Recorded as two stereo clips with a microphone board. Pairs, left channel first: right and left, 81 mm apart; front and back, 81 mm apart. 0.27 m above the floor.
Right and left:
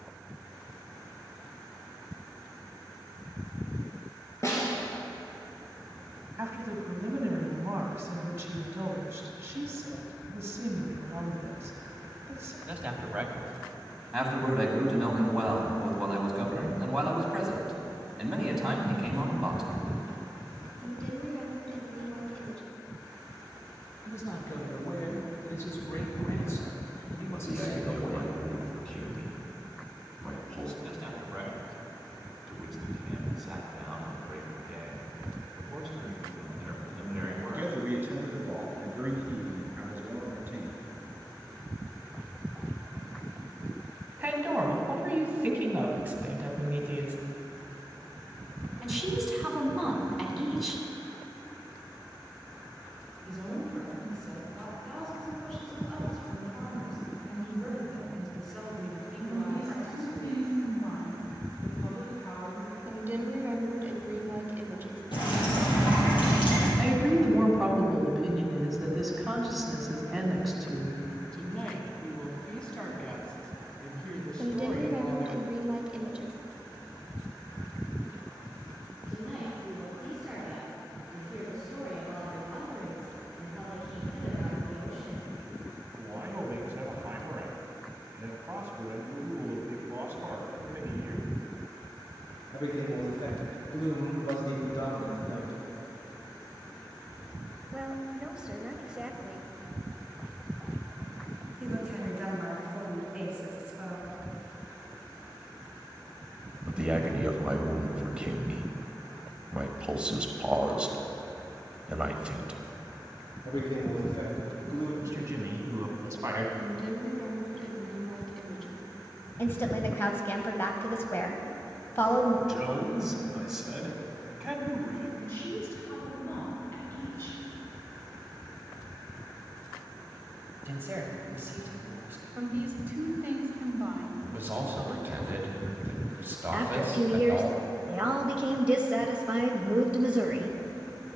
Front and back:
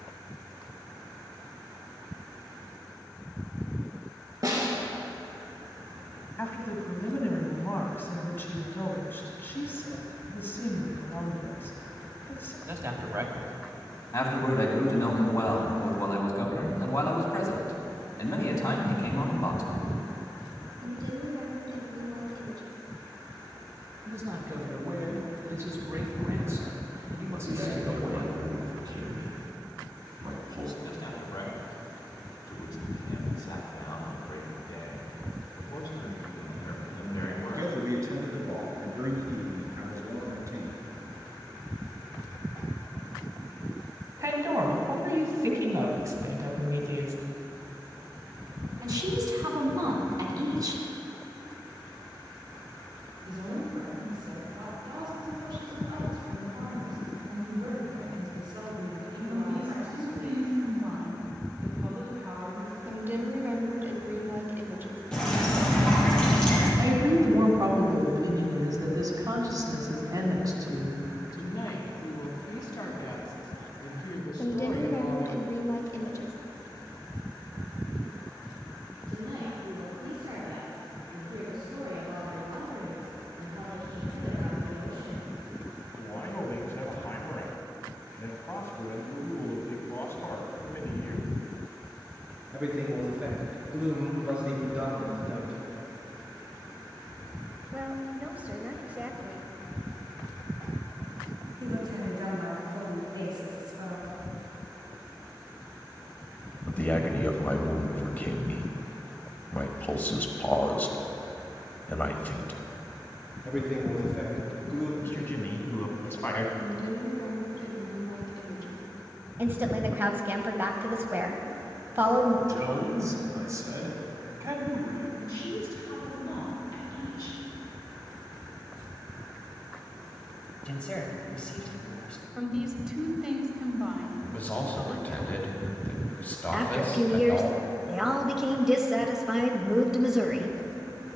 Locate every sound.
4.4 s a snare drum: 140° right, 2.5 m
6.4 s a woman speaking: 45° left, 1.8 m
12.7 s a man speaking: 150° left, 1.2 m
14.1 s a man speaking: 10° left, 1.9 m
20.8 s a woman speaking: 170° right, 3 m
24.1 s a man speaking: 135° right, 2 m
27.4 s a man speaking: 165° right, 2.5 m
30.8 s a man speaking: straight ahead, 2.5 m
37.5 s a man speaking: 150° left, 2 m
44.2 s a woman speaking: 150° left, 2.0 m
48.8 s a woman speaking: 175° left, 2 m
53.2 s a woman speaking: 175° right, 3 m
59.3 s a woman speaking: 120° right, 2 m
62.9 s a woman speaking: 135° left, 1.3 m
65.1 s dripping: 80° right, 4 m
66.8 s a woman speaking: 175° left, 2 m
71.3 s a woman speaking: 15° right, 2 m
74.4 s a woman speaking: 20° left, 1.3 m
79.1 s a woman speaking: 170° right, 3 m
86.0 s a man speaking: 40° left, 1.9 m
92.5 s a man speaking: 105° right, 4 m
97.7 s a woman speaking: 150° left, 1.0 m
101.6 s a woman speaking: 170° left, 3 m
106.7 s a man speaking: 35° left, 0.9 m
113.5 s a man speaking: 85° right, 4 m
115.0 s a man speaking: 45° left, 1.8 m
116.6 s a woman speaking: 5° right, 2 m
119.4 s a woman speaking: 135° right, 1.1 m
122.5 s a man speaking: 170° left, 1.9 m
125.2 s a woman speaking: 35° right, 3.5 m
130.7 s a man speaking: 60° left, 1.6 m
132.3 s a woman speaking: 110° left, 1.3 m
134.2 s a man speaking: 50° left, 1.5 m
136.5 s a woman speaking: 110° left, 0.9 m